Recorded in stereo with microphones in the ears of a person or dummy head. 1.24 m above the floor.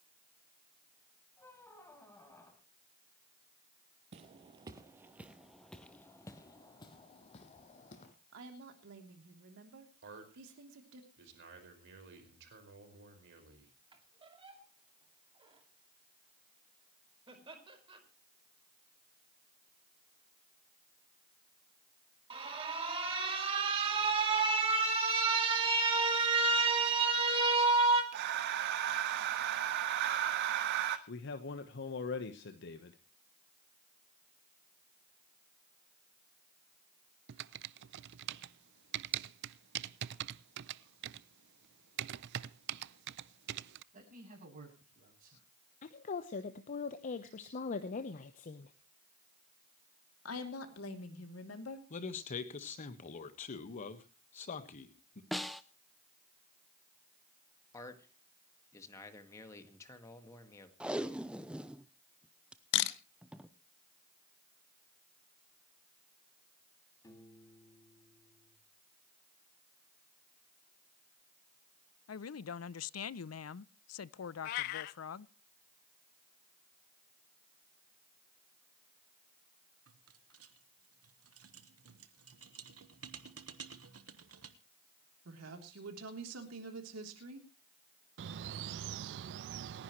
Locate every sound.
1.4 s a squeak: 10° left (ahead or behind), 1.6 m
4.1 s footsteps: 40° right (ahead or behind), 1.7 m; by 8.1 s 40° left (ahead or behind), 3 m
8.3 s a woman speaking: 75° right (ahead or behind), 3 m
10.0 s a man speaking: 70° right (ahead or behind), 5.5 m
13.9 s a squeak: 30° right (ahead or behind), 2.5 m
17.3 s laughter: 25° right (ahead or behind), 5 m
22.3 s an alarm: 30° right (ahead or behind), 2.5 m
28.1 s breathing: 65° right (ahead or behind), 1.2 m
31.1 s a man speaking: 60° left (ahead or behind), 1.2 m
37.3 s typing on a keyboard: 60° right (ahead or behind), 0.6 m
43.9 s a man speaking: 50° right (ahead or behind), 8 m
45.8 s a woman speaking: 40° left (ahead or behind), 0.9 m
50.2 s a woman speaking: 85° left, 3 m
51.9 s a man speaking: 40° left (ahead or behind), 1.4 m
55.3 s a snare drum: centre (ahead or behind), 0.7 m
57.7 s a man speaking: 20° left (ahead or behind), 1.9 m
60.8 s tape being pulled: 5° right (ahead or behind), 0.7 m
62.7 s a camera shutter: 65° left (ahead or behind), 1.1 m
67.0 s a piano: 15° left (ahead or behind), 3 m
72.1 s a woman speaking: 80° left, 0.6 m
74.4 s a cat meowing: 45° left (ahead or behind), 0.6 m
79.9 s a rattle: 70° right (ahead or behind), 1.3 m
85.2 s a woman speaking: 85° right, 3.5 m
88.2 s a bird: 65° right (ahead or behind), 0.6 m